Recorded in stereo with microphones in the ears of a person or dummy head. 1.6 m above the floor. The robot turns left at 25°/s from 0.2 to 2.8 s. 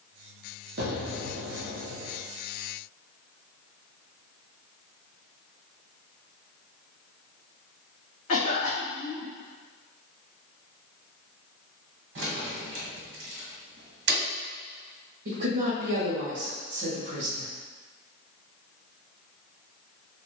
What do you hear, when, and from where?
0.8 s an explosion: 95° right, 0.8 m; by 2.2 s 130° right, 0.8 m
8.3 s a cough: 45° left (ahead or behind), 1.1 m
12.2 s keys jangling: 70° right (ahead or behind), 1.3 m
15.2 s a woman speaking: 65° right (ahead or behind), 0.8 m